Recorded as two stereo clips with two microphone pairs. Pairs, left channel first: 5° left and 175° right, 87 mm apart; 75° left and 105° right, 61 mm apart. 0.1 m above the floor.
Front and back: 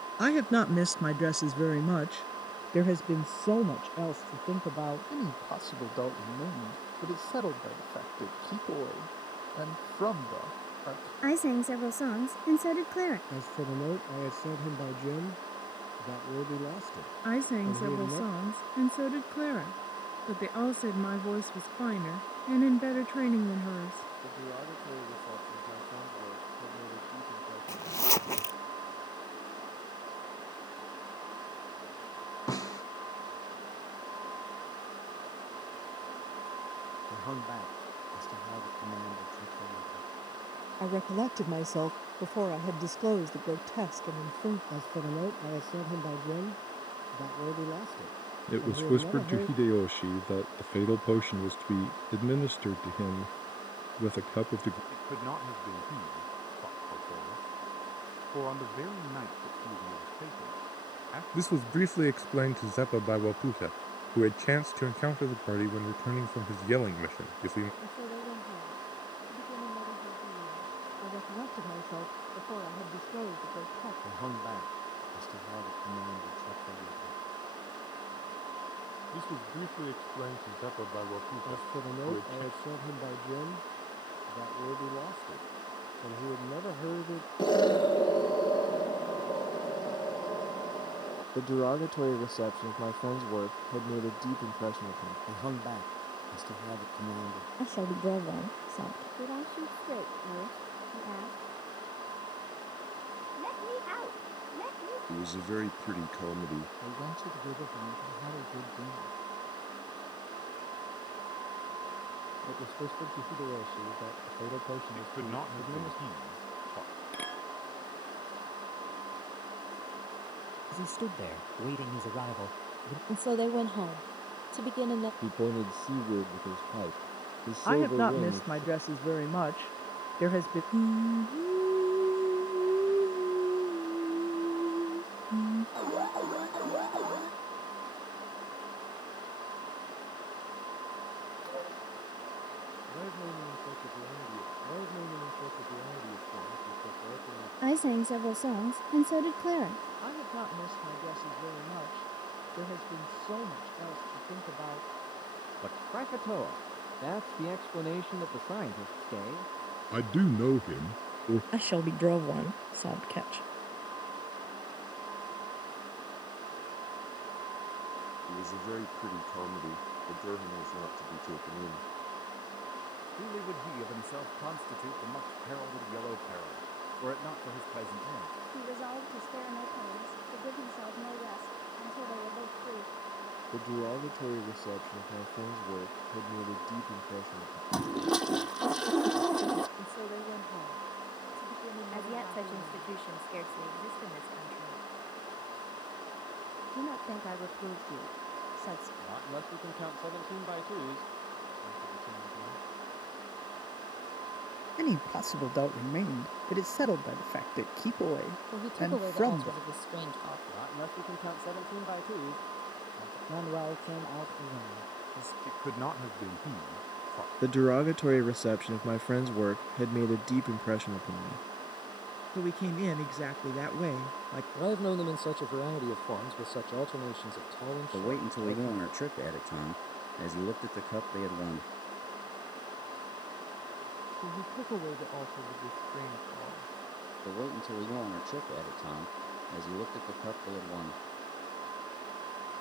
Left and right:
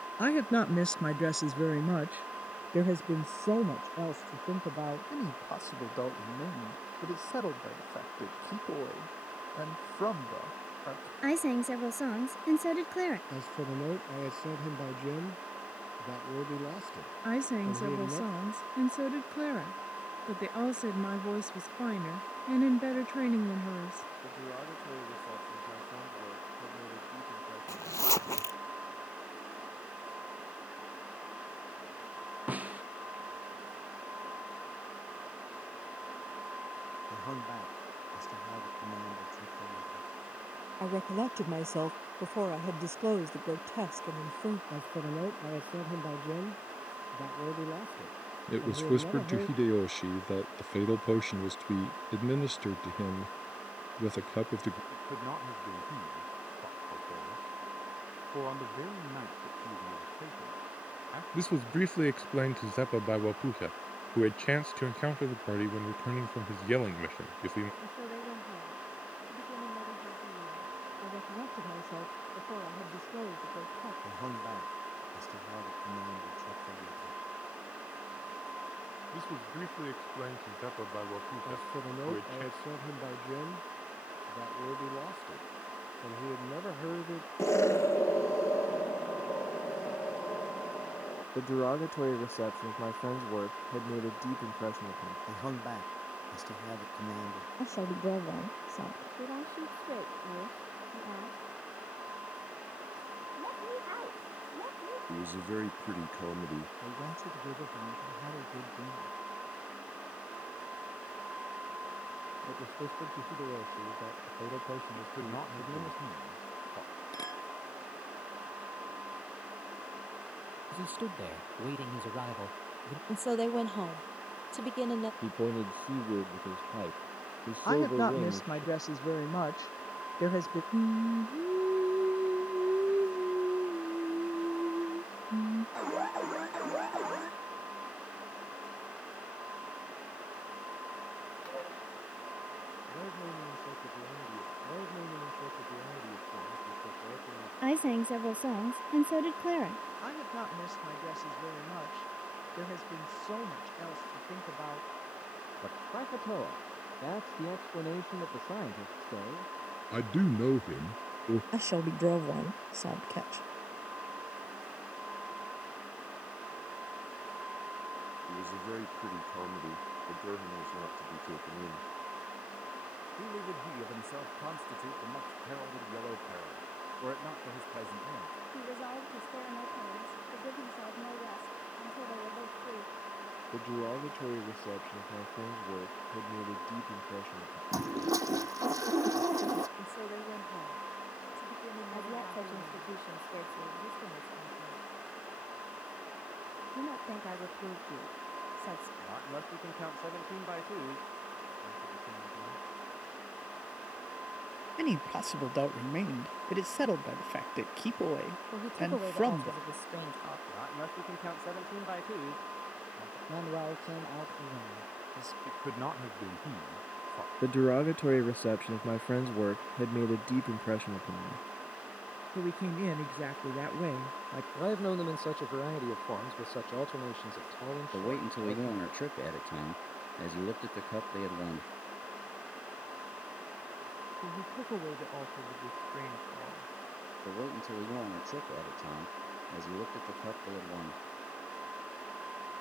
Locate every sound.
0.2 s a woman speaking: 95° left; by 5.1 s 90° right
5.1 s a man speaking: 45° left
11.2 s a woman speaking: 15° right
13.3 s a man speaking: 30° right
17.2 s a woman speaking: 45° right
24.2 s a man speaking: 160° left
27.7 s a zipper: 55° left
32.5 s a snare drum: 40° right
37.1 s a man speaking: 105° left
40.8 s a woman speaking: 135° right
44.7 s a man speaking: 165° right
48.5 s a man speaking: 10° right
54.9 s a man speaking: 120° right
61.3 s a man speaking: 15° left
67.8 s a woman speaking: 5° left
71.0 s a woman speaking: 70° right
74.0 s a man speaking: 70° right
79.1 s a man speaking: 10° right
81.5 s a man speaking: 10° right
87.4 s an explosion: 35° left
91.3 s a man speaking: 30° left
95.3 s a man speaking: 160° left
97.6 s a woman speaking: 60° left
99.2 s a woman speaking: 125° right
103.4 s a woman speaking: 95° right
105.1 s a man speaking: 90° right
106.8 s a woman speaking: 145° right
112.4 s a man speaking: 140° right
115.0 s a man speaking: 80° left
117.1 s a clink: 75° left
120.7 s a man speaking: 50° right
123.1 s a woman speaking: 170° left
125.2 s a man speaking: 165° right
127.7 s a woman speaking: 70° left
130.7 s singing: 140° right
135.8 s an alarm: 175° left
141.4 s dishes clattering: 145° left
142.9 s a man speaking: 115° left
144.6 s a man speaking: 45° left
147.6 s a woman speaking: 165° right
150.0 s a woman speaking: 165° left
155.6 s a man speaking: 90° left
159.9 s a man speaking: 120° left
161.5 s a woman speaking: 110° right
168.3 s a man speaking: 50° right
173.2 s a man speaking: 60° right
178.5 s a woman speaking: 125° left
183.5 s a man speaking: 10° left
187.7 s a toilet flushing: 90° right
189.8 s a woman speaking: 45° left
191.9 s a woman speaking: 90° left
196.8 s a woman speaking: 50° right
199.0 s a man speaking: 155° right
204.8 s a man speaking: 20° right
208.5 s a woman speaking: 150° right
210.5 s a man speaking: straight ahead
213.3 s a man speaking: 115° right
215.4 s a man speaking: 50° right
217.4 s a man speaking: 100° left
222.3 s a man speaking: 90° right
224.6 s a man speaking: 5° left
227.9 s a man speaking: 30° left
234.2 s a woman speaking: 35° right
237.2 s a man speaking: 90° right